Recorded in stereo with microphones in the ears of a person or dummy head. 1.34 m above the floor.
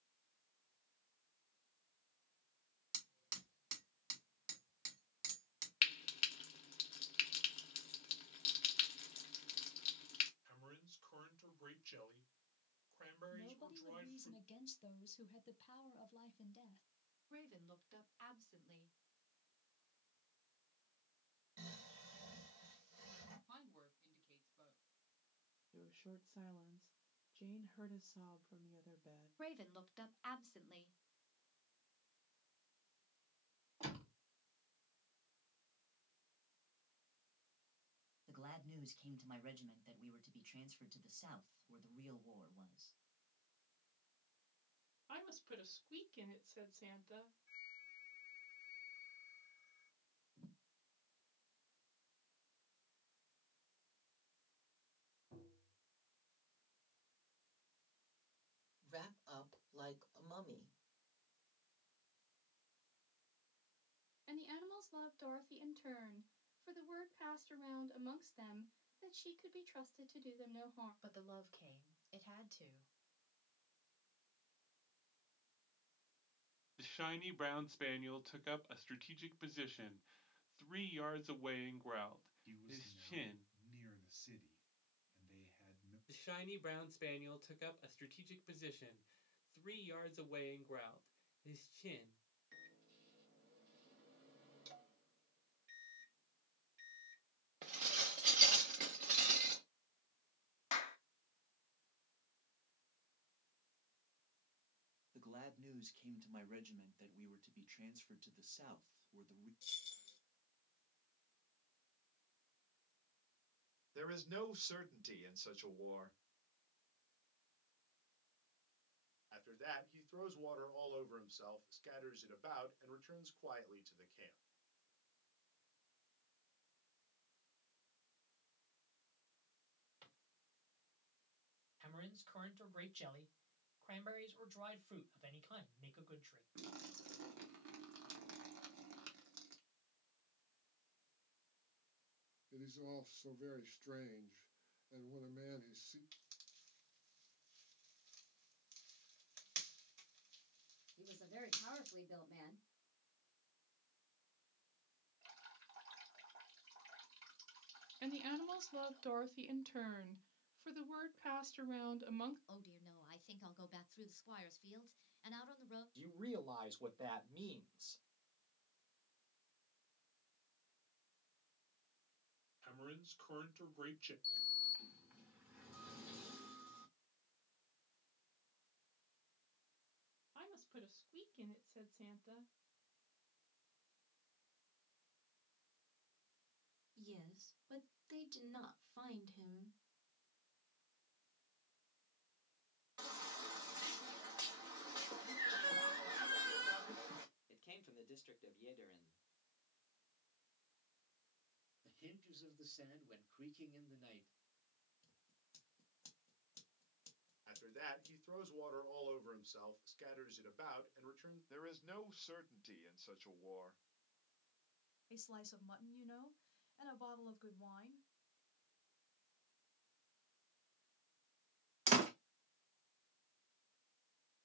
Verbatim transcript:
Tamarinds, currant, or grape jelly, cranberries, Nobody or dried would reason fruit. against those who had the power of life and death. Raven looked up absently. Hindworth indicates both. After a short silence, Jane heard a sob from the other bed. Raven looked up absently. The glad news came to my regiment that we were to be transferred to the south, where the real war was. I must put a squeak in it, said Santa. Wrap up like a mummy. And the animals loved Dorothy in turn, for the word passed around amongst them that she could be trusted to do them no harm. But the love came. It had to. The shiny brown spaniel took up a strategic position three yards away and growled. He was His now chin near the city, and they had no... The shiny brown spaniel took up a strategic position three yards away and growled. His chin... The glad news came to my regiment that we were to be transferred to the south, where the... Re- There is no certainty in such a war. After that, he throws water all over himself, scatters it about, and returns quietly to the camp. Tamarinds, currant, or grape jelly, cranberries, or dried fruit of any kind make a good drink. It is all so very strange, and when a man has seen... He was a very powerfully built man. And the animals loved Dorothy in turn, for the word passed around among... Oh dear, no, I think I'll go back through the Squire's fields and out on the road. You realize what that means. Tamarinds, currant, or grape jelly. I must put a squeak in it, said Santa. Yes, but they did not find him. It came from the district of Yederin. The hinges of the sand went creaking in the night. After that, he throws water all over himself, scatters it about, and returns... There is no certainty in such a war. A slice of mutton, you know, and a bottle of good wine.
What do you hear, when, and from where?
2.9 s hammering: 65° right (ahead or behind), 1.7 m
5.8 s frying: 35° left (ahead or behind), 0.6 m
10.4 s a man speaking: 60° right (ahead or behind), 1.9 m
13.3 s a woman speaking: 35° left (ahead or behind), 0.8 m
17.3 s a woman speaking: 65° right (ahead or behind), 1.5 m
21.6 s snoring: 75° right (ahead or behind), 1.3 m
23.5 s a woman speaking: 65° right (ahead or behind), 2.0 m
25.7 s a woman speaking: 5° right (ahead or behind), 0.6 m
29.4 s a woman speaking: centre (ahead or behind), 0.9 m
33.8 s a door slam: 35° right (ahead or behind), 1.3 m
38.3 s a man speaking: 45° right (ahead or behind), 1.3 m
45.1 s a woman speaking: 55° right (ahead or behind), 1.9 m
47.5 s a flute: 20° right (ahead or behind), 1.3 m
50.4 s a thud: 45° right (ahead or behind), 2.5 m
55.3 s tapping: 55° right (ahead or behind), 2.5 m
58.8 s a woman speaking: 20° right (ahead or behind), 2.5 m
64.3 s a woman speaking: 25° right (ahead or behind), 1.8 m
71.0 s a woman speaking: 20° right (ahead or behind), 1.7 m
76.8 s a man speaking: centre (ahead or behind), 0.8 m
82.5 s a man speaking: 15° right (ahead or behind), 2.5 m
86.1 s a man speaking: 50° left (ahead or behind), 1.0 m
92.5 s a microwave: 60° right (ahead or behind), 1.2 m
97.6 s dishes clattering: 45° right (ahead or behind), 0.8 m
100.7 s a clap: 40° left (ahead or behind), 0.6 m
105.1 s a man speaking: 40° right (ahead or behind), 0.8 m
109.6 s keys jangling: 60° left (ahead or behind), 0.7 m
114.0 s a man speaking: 75° right (ahead or behind), 1.4 m
119.3 s a man speaking: 80° right, 1.2 m
130.0 s a drawer: 35° right (ahead or behind), 2.5 m
131.8 s a man speaking: 35° right (ahead or behind), 1.3 m
136.6 s a splash: 70° right (ahead or behind), 1.0 m
142.5 s a man speaking: 45° right (ahead or behind), 0.8 m
146.1 s a pop: 60° right (ahead or behind), 1.3 m
151.0 s a woman speaking: 70° right (ahead or behind), 1.2 m
155.2 s dripping: 40° right (ahead or behind), 2.5 m
158.0 s a woman speaking: 50° right (ahead or behind), 0.8 m
162.5 s a woman speaking: 65° left (ahead or behind), 0.7 m
165.9 s a man speaking: 25° right (ahead or behind), 0.8 m
172.6 s a man speaking: 40° right (ahead or behind), 2.5 m
174.2 s a sliding door: 5° right (ahead or behind), 1.1 m
180.3 s a woman speaking: 40° right (ahead or behind), 0.6 m
187.0 s a woman speaking: 80° right, 1.2 m
193.0 s a baby crying: 20° right (ahead or behind), 0.9 m
197.5 s a man speaking: 45° left (ahead or behind), 0.8 m
201.8 s a man speaking: 45° right (ahead or behind), 1.8 m
205.0 s scissors: 15° left (ahead or behind), 1.1 m
207.5 s a man speaking: 70° right (ahead or behind), 1.3 m
211.5 s a man speaking: centre (ahead or behind), 0.6 m
215.1 s a woman speaking: 85° left, 0.8 m
221.9 s a door slam: 35° right (ahead or behind), 0.6 m